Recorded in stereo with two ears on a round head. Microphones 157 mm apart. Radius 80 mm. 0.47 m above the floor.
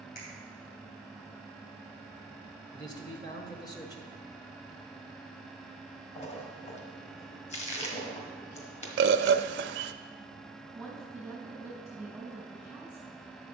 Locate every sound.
0.1 s a finger snap: 55° left (ahead or behind), 3 m
2.7 s a man speaking: 25° left (ahead or behind), 1.2 m
6.2 s a splash: 40° left (ahead or behind), 1.5 m
9.0 s a bird: 75° right (ahead or behind), 0.5 m
10.7 s a woman speaking: 10° left (ahead or behind), 3 m